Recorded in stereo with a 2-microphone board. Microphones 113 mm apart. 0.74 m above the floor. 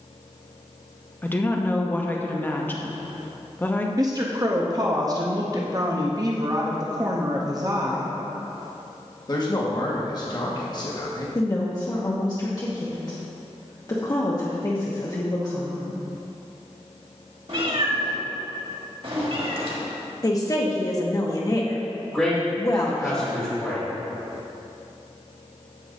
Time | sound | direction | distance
1.2 | a woman speaking | 15° left (ahead or behind) | 0.7 m
4.0 | a woman speaking | 35° right (ahead or behind) | 0.7 m
9.3 | a man speaking | 35° left (ahead or behind) | 1.2 m
11.3 | a woman speaking | 35° left (ahead or behind) | 1.0 m
17.5 | a cat meowing | 55° right (ahead or behind) | 1.5 m
20.2 | a woman speaking | 30° left (ahead or behind) | 1.0 m
22.1 | a man speaking | 5° left (ahead or behind) | 2.5 m